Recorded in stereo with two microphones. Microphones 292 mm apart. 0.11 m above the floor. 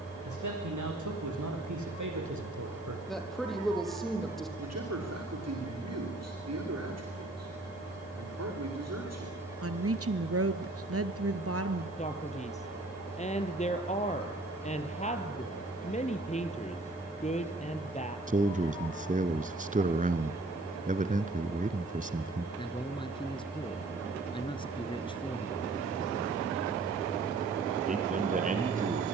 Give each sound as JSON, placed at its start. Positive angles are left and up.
{"t": 0.2, "sound": "a man speaking", "side_deg": -80, "distance_m": 9.5}
{"t": 3.1, "sound": "a woman speaking", "side_deg": 0, "distance_m": 4.0}
{"t": 4.6, "sound": "a man speaking", "side_deg": -60, "distance_m": 9.5}
{"t": 9.6, "sound": "a woman speaking", "side_deg": -50, "distance_m": 1.8}
{"t": 12.0, "sound": "a man speaking", "side_deg": 25, "distance_m": 2.5}
{"t": 18.3, "sound": "a man speaking", "side_deg": -25, "distance_m": 1.2}
{"t": 22.6, "sound": "a man speaking", "side_deg": 15, "distance_m": 1.5}
{"t": 27.9, "sound": "a man speaking", "side_deg": -25, "distance_m": 3.5}